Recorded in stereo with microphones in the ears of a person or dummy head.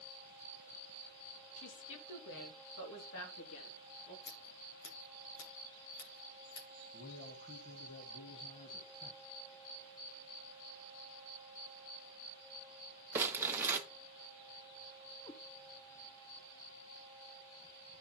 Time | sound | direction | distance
1.6 | a woman speaking | 65° left (ahead or behind) | 2 m
4.2 | scissors | 85° left | 6.5 m
6.9 | a man speaking | 35° left (ahead or behind) | 1.3 m
13.2 | crumpling | 15° right (ahead or behind) | 1.3 m
15.2 | a cat meowing | 20° left (ahead or behind) | 0.9 m